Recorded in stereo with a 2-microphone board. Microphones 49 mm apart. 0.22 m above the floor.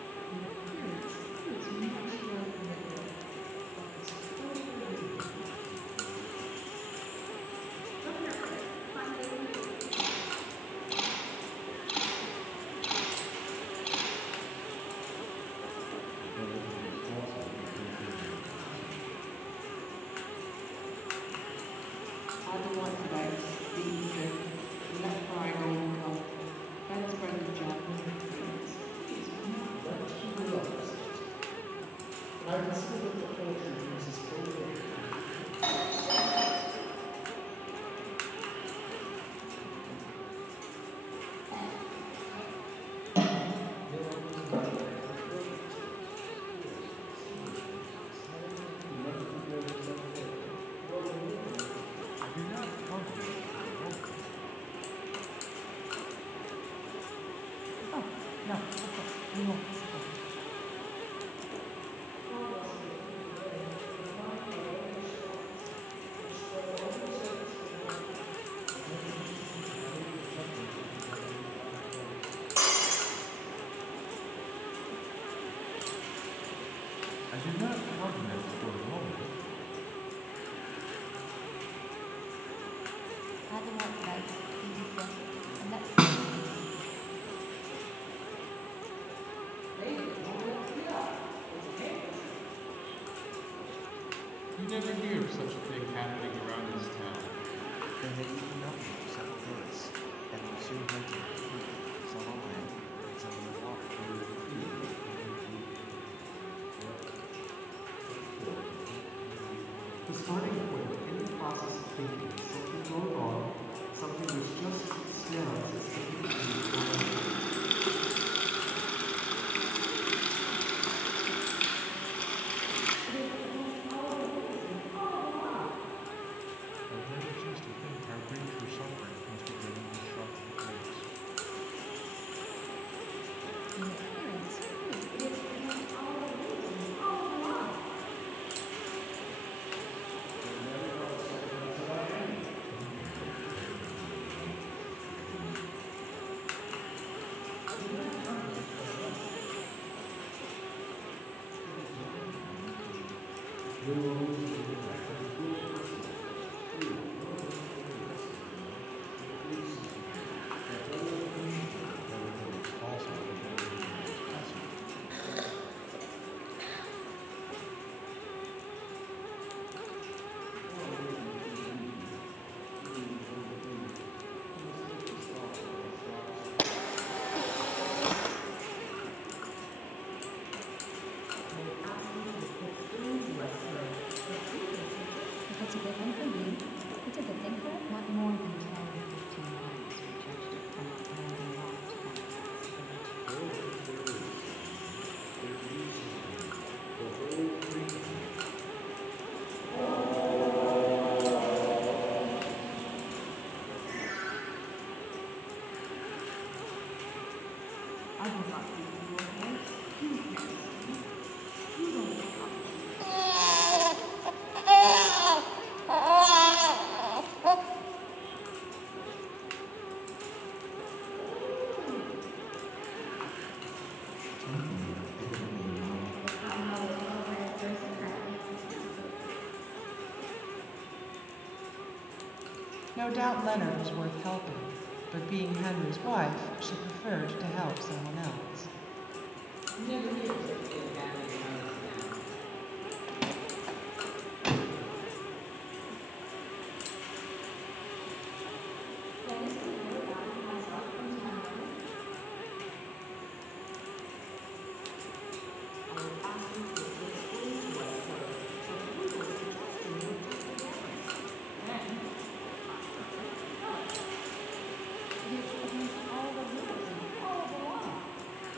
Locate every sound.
0.3 s a woman speaking: 30° right (ahead or behind), 2.5 m; by 4.6 s 75° right (ahead or behind), 4.5 m
4.7 s a man speaking: 60° right (ahead or behind), 3 m
8.0 s a woman speaking: 20° right (ahead or behind), 2.5 m
9.9 s a camera shutter: 15° left (ahead or behind), 3.5 m
16.2 s a man speaking: 55° right (ahead or behind), 3 m
22.4 s a woman speaking: 35° left (ahead or behind), 2 m
27.9 s a woman speaking: 20° right (ahead or behind), 4.5 m
29.7 s a man speaking: 15° right (ahead or behind), 5 m
35.6 s a doorbell: 40° left (ahead or behind), 2 m
41.5 s a clink: 65° right (ahead or behind), 5 m
43.9 s a man speaking: 5° right (ahead or behind), 5.5 m
48.9 s a man speaking: 40° right (ahead or behind), 5.5 m
52.2 s a man speaking: 25° left (ahead or behind), 1.0 m
57.9 s a woman speaking: 10° left (ahead or behind), 1.1 m
62.2 s a woman speaking: 40° right (ahead or behind), 7 m
68.7 s a man speaking: 55° right (ahead or behind), 7 m
72.6 s breaking glass: 75° right (ahead or behind), 4 m
77.3 s a man speaking: 20° right (ahead or behind), 1.2 m
83.5 s a woman speaking: 30° left (ahead or behind), 1.1 m
86.0 s a snare drum: 25° right (ahead or behind), 0.7 m
89.8 s a woman speaking: 70° right (ahead or behind), 4 m
94.6 s a man speaking: 5° left (ahead or behind), 1.8 m
98.0 s a man speaking: 5° left (ahead or behind), 1.0 m
104.0 s a man speaking: 65° right (ahead or behind), 6.5 m
110.1 s a man speaking: 40° left (ahead or behind), 1.9 m
116.2 s a running tap: 30° left (ahead or behind), 1.2 m
123.1 s a woman speaking: 30° right (ahead or behind), 3.5 m
126.9 s a man speaking: 20° right (ahead or behind), 1.1 m
133.8 s a woman speaking: 15° left (ahead or behind), 1.2 m
135.1 s a woman speaking: 15° left (ahead or behind), 3 m
140.4 s a man speaking: 45° right (ahead or behind), 3.5 m
142.6 s a man speaking: 20° left (ahead or behind), 4 m
147.7 s a man speaking: centre (ahead or behind), 5 m
151.7 s a man speaking: 50° right (ahead or behind), 3 m
153.8 s a man speaking: 55° right (ahead or behind), 3 m
157.1 s a man speaking: 45° right (ahead or behind), 3 m
161.9 s a man speaking: 5° left (ahead or behind), 1.7 m
165.1 s a gasp: 40° right (ahead or behind), 1.3 m
170.5 s a man speaking: 5° right (ahead or behind), 2.5 m
176.6 s a camera shutter: 35° left (ahead or behind), 1.1 m
181.5 s a woman speaking: 40° left (ahead or behind), 3 m
185.5 s a woman speaking: 5° right (ahead or behind), 1.2 m
187.9 s a woman speaking: 30° left (ahead or behind), 1.4 m
193.2 s a man speaking: 40° left (ahead or behind), 2 m
199.6 s singing: 70° left (ahead or behind), 0.8 m
203.8 s a ringtone: 70° right (ahead or behind), 6.5 m
208.2 s a woman speaking: 40° left (ahead or behind), 1.7 m
213.0 s a baby crying: 35° right (ahead or behind), 0.5 m
221.1 s a cat meowing: 55° right (ahead or behind), 6.5 m
224.4 s a man speaking: 10° left (ahead or behind), 2 m
226.2 s a woman speaking: 70° right (ahead or behind), 3.5 m
233.0 s a woman speaking: 15° left (ahead or behind), 1.1 m
239.8 s a man speaking: 15° right (ahead or behind), 4.5 m
243.1 s a door slam: 20° right (ahead or behind), 0.7 m
249.2 s a woman speaking: 55° right (ahead or behind), 6.5 m
255.9 s a woman speaking: 45° left (ahead or behind), 1.8 m
261.6 s a woman speaking: 50° right (ahead or behind), 2 m
265.2 s a woman speaking: 15° right (ahead or behind), 1.1 m